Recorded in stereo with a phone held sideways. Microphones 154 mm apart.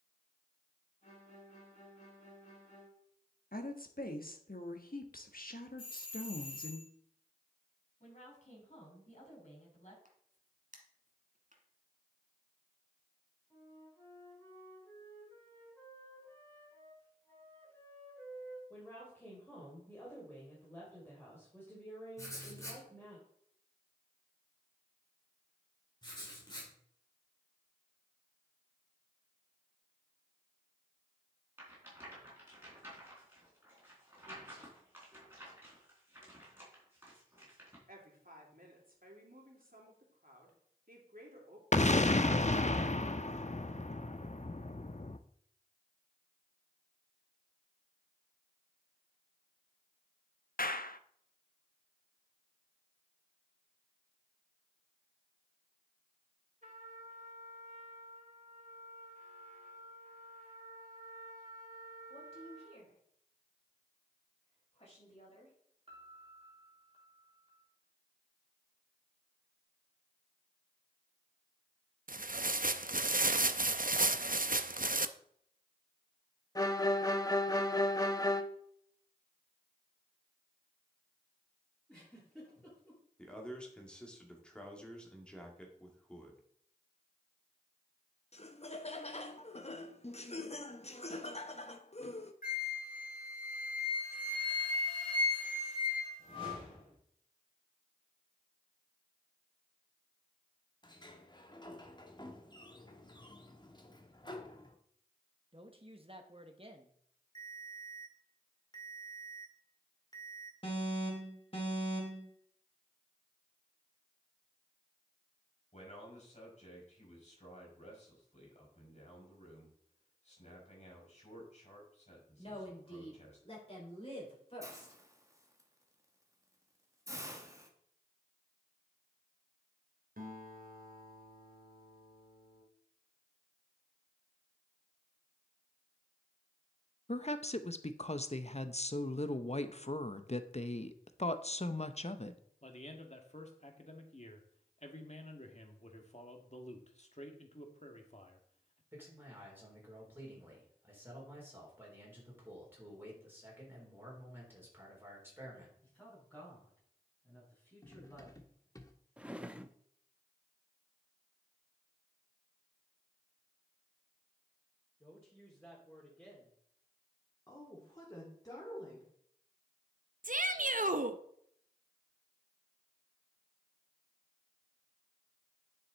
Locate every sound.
1.0 s a violin: 50° left (ahead or behind), 4.5 m
3.5 s a woman speaking: 70° left (ahead or behind), 1.3 m
5.8 s a doorbell: 40° left (ahead or behind), 7 m
8.0 s a woman speaking: 50° left (ahead or behind), 5.5 m
10.1 s a crack: 55° right (ahead or behind), 1.7 m
13.5 s a flute: 15° left (ahead or behind), 5.5 m
18.7 s a woman speaking: 15° left (ahead or behind), 3 m
22.2 s writing: 20° left (ahead or behind), 6.5 m
26.0 s writing: 30° left (ahead or behind), 4 m
31.6 s a rattle: 15° right (ahead or behind), 4 m
37.9 s a woman speaking: 70° right (ahead or behind), 3 m
41.7 s an explosion: 50° left (ahead or behind), 0.6 m
50.6 s a clap: 70° left (ahead or behind), 0.6 m
56.6 s a trumpet: 55° right (ahead or behind), 3 m
62.1 s a woman speaking: 40° left (ahead or behind), 5.5 m
65.9 s a piano: 35° right (ahead or behind), 2.5 m
72.1 s tearing paper: 65° right (ahead or behind), 0.5 m
76.5 s a violin: 25° left (ahead or behind), 0.7 m
81.9 s a giggle: 5° left (ahead or behind), 7 m
83.2 s a man speaking: 5° left (ahead or behind), 2.5 m
88.3 s laughter: 45° left (ahead or behind), 0.6 m
92.4 s a flute: 65° left (ahead or behind), 3 m
96.2 s a whoosh: 35° left (ahead or behind), 6.5 m
100.8 s a sliding door: 30° left (ahead or behind), 1.2 m
105.5 s a woman speaking: 40° right (ahead or behind), 1.0 m
107.3 s a ringtone: 25° left (ahead or behind), 1.8 m
110.6 s an alarm: 35° left (ahead or behind), 3 m
115.7 s a man speaking: 50° left (ahead or behind), 6 m
122.4 s a woman speaking: 40° left (ahead or behind), 4 m
124.6 s a hiss: 20° right (ahead or behind), 1.4 m
130.2 s a guitar: 70° right (ahead or behind), 3 m
137.1 s a woman speaking: 45° left (ahead or behind), 0.7 m
142.6 s a man speaking: 45° left (ahead or behind), 1.5 m
148.9 s a man speaking: 15° right (ahead or behind), 3.5 m
155.8 s a man speaking: 10° left (ahead or behind), 6 m
157.8 s cutlery clinking: 25° left (ahead or behind), 1.0 m
159.2 s a drawer: 5° right (ahead or behind), 0.6 m
165.0 s a woman speaking: 10° left (ahead or behind), 2.5 m
167.5 s a woman speaking: 25° left (ahead or behind), 2.5 m
170.2 s a shout: 60° right (ahead or behind), 0.6 m